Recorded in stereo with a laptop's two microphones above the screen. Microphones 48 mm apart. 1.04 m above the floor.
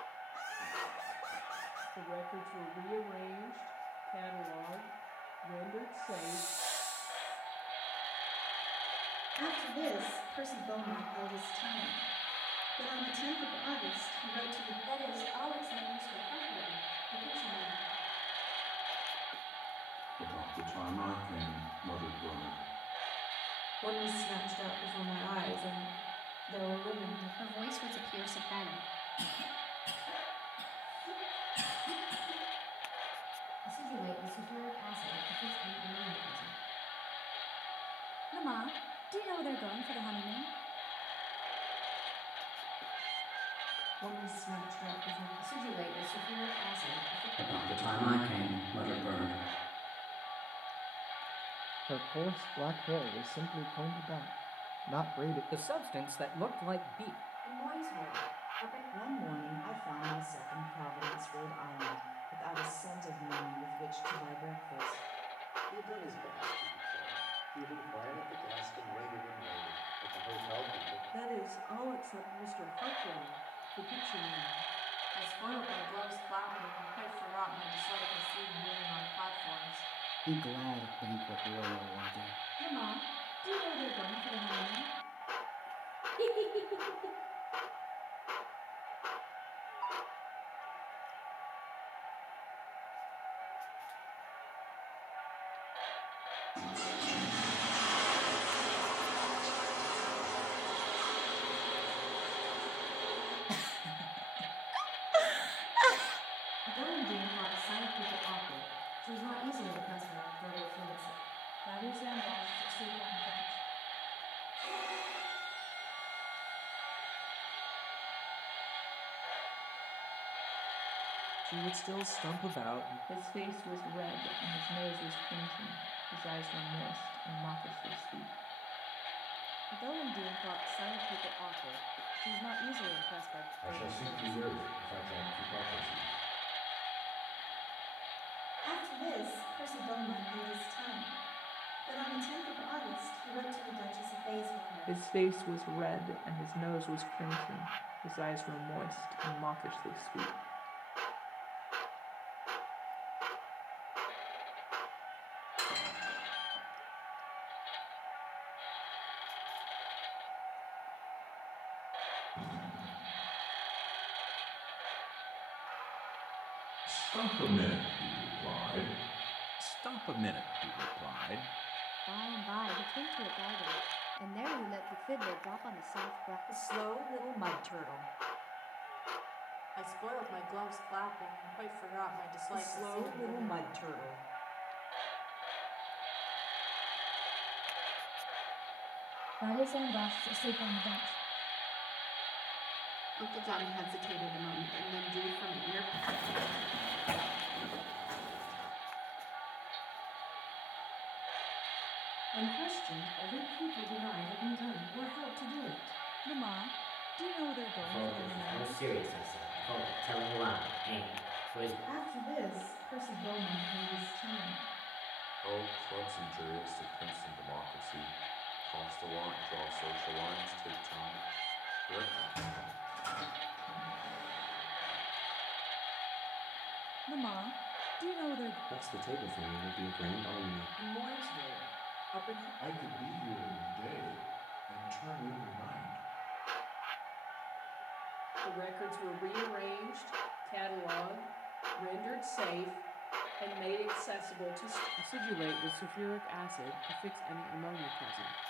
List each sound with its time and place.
0.3 s laughter: 80° left, 1.2 m
2.0 s a woman speaking: 60° left (ahead or behind), 1.0 m
6.1 s a hiss: 55° left (ahead or behind), 5.5 m
9.4 s a woman speaking: 20° left (ahead or behind), 6.5 m
14.8 s a woman speaking: 75° left (ahead or behind), 9.5 m
20.2 s a man speaking: 40° left (ahead or behind), 7.5 m
23.8 s a woman speaking: 80° left, 5 m
27.4 s a woman speaking: centre (ahead or behind), 2.5 m
29.2 s a cough: 60° left (ahead or behind), 6.5 m
33.6 s a woman speaking: 60° left (ahead or behind), 6.5 m
38.3 s a woman speaking: 60° left (ahead or behind), 1.3 m
44.0 s a woman speaking: 75° left (ahead or behind), 5.5 m
45.4 s a woman speaking: 65° left (ahead or behind), 2.5 m
47.4 s a man speaking: 80° left, 7 m
51.9 s a man speaking: 20° left (ahead or behind), 0.5 m
55.5 s a man speaking: 30° right (ahead or behind), 0.5 m
57.4 s a woman speaking: 75° left (ahead or behind), 4 m
58.9 s a woman speaking: 30° left (ahead or behind), 3 m
65.7 s a man speaking: 35° left (ahead or behind), 6 m
71.1 s a woman speaking: 40° right (ahead or behind), 1.6 m
75.2 s a woman speaking: 20° left (ahead or behind), 7 m
80.3 s a man speaking: 25° right (ahead or behind), 1.0 m
82.6 s a woman speaking: 50° left (ahead or behind), 5 m
86.2 s a giggle: 75° left (ahead or behind), 3.5 m
89.8 s a bell: 90° left, 2.5 m
96.5 s a toilet flushing: 60° left (ahead or behind), 9 m
103.5 s a giggle: 10° right (ahead or behind), 0.9 m
106.7 s a woman speaking: 25° left (ahead or behind), 9 m
111.7 s a woman speaking: 40° left (ahead or behind), 5.5 m
114.6 s a violin: 55° left (ahead or behind), 4.5 m
121.5 s a man speaking: 50° left (ahead or behind), 0.7 m
123.1 s a woman speaking: 25° right (ahead or behind), 1.3 m
129.7 s a woman speaking: 20° right (ahead or behind), 0.9 m
133.6 s a man speaking: 80° left, 5.5 m
138.6 s a woman speaking: 55° left (ahead or behind), 7.5 m
144.9 s a woman speaking: 35° left (ahead or behind), 0.6 m
155.6 s dishes clattering: 50° left (ahead or behind), 5.5 m
162.3 s an explosion: 15° left (ahead or behind), 0.9 m
166.9 s a man speaking: 50° left (ahead or behind), 8 m
169.6 s a man speaking: 10° right (ahead or behind), 0.8 m
172.1 s a woman speaking: 15° right (ahead or behind), 0.9 m
176.5 s a woman speaking: 25° left (ahead or behind), 0.8 m
179.8 s a woman speaking: centre (ahead or behind), 3 m
182.5 s a woman speaking: 30° right (ahead or behind), 1.9 m
189.4 s a woman speaking: 75° right (ahead or behind), 0.8 m
193.2 s a woman speaking: centre (ahead or behind), 3 m
195.9 s running footsteps: 55° left (ahead or behind), 4.5 m; by 198.7 s 70° left (ahead or behind), 5.5 m
202.3 s a woman speaking: 50° left (ahead or behind), 2 m
206.2 s a woman speaking: 5° right (ahead or behind), 0.6 m
207.8 s a man speaking: 60° left (ahead or behind), 6 m
211.9 s a woman speaking: 55° left (ahead or behind), 4 m
215.4 s a man speaking: 55° left (ahead or behind), 1.6 m
222.1 s a sliding door: 50° left (ahead or behind), 4.5 m
227.1 s a woman speaking: 55° left (ahead or behind), 0.5 m
228.7 s a man speaking: 55° left (ahead or behind), 0.9 m
230.8 s a woman speaking: 25° left (ahead or behind), 3.5 m
232.6 s a man speaking: 50° left (ahead or behind), 6 m
238.4 s a woman speaking: 80° left, 2 m
245.0 s a woman speaking: 35° right (ahead or behind), 0.6 m